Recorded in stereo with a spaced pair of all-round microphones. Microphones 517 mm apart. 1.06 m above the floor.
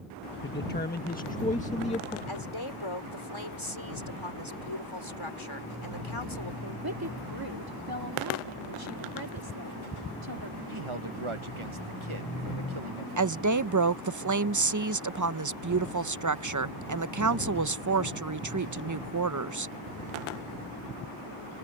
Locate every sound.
0.4 s a man speaking: 20° left (ahead or behind); by 2.2 s 10° left (ahead or behind)
2.3 s a woman speaking: 65° left (ahead or behind)
6.6 s a woman speaking: 45° right (ahead or behind)
10.7 s a man speaking: 70° right (ahead or behind)
13.2 s a woman speaking: 35° right (ahead or behind)